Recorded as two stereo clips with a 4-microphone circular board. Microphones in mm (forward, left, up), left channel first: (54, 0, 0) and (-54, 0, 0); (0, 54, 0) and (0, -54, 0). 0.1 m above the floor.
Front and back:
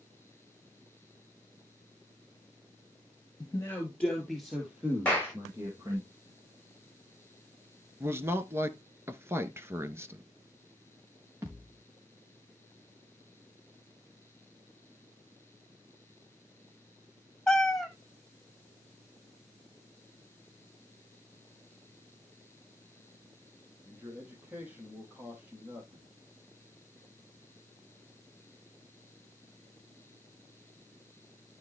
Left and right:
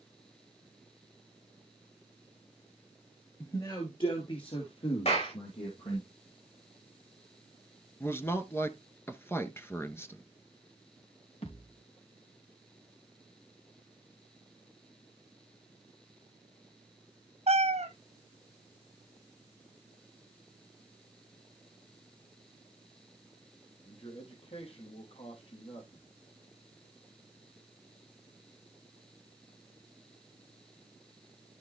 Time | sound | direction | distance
3.4 | a man speaking | 40° left | 2 m
5.0 | a clap | 75° left | 5.5 m
8.0 | a man speaking | 135° left | 1.2 m
11.4 | a thud | 110° left | 4.5 m
17.5 | a cat meowing | 85° right | 1.6 m
23.8 | a man speaking | 105° left | 4 m